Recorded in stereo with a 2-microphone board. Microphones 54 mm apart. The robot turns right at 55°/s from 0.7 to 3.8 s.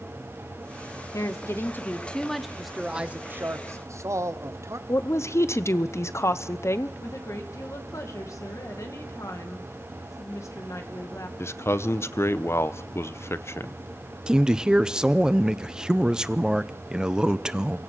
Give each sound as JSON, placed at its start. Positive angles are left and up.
{"t": 1.1, "sound": "a woman speaking", "azimuth_deg": 110, "distance_m": 0.9}
{"t": 2.6, "sound": "a man speaking", "azimuth_deg": 175, "distance_m": 0.9}
{"t": 4.9, "sound": "a woman speaking", "side_deg": 60, "distance_m": 0.8}
{"t": 7.0, "sound": "a woman speaking", "side_deg": 75, "distance_m": 2.0}
{"t": 11.4, "sound": "a man speaking", "side_deg": 55, "distance_m": 0.7}
{"t": 14.3, "sound": "a man speaking", "side_deg": -15, "distance_m": 0.7}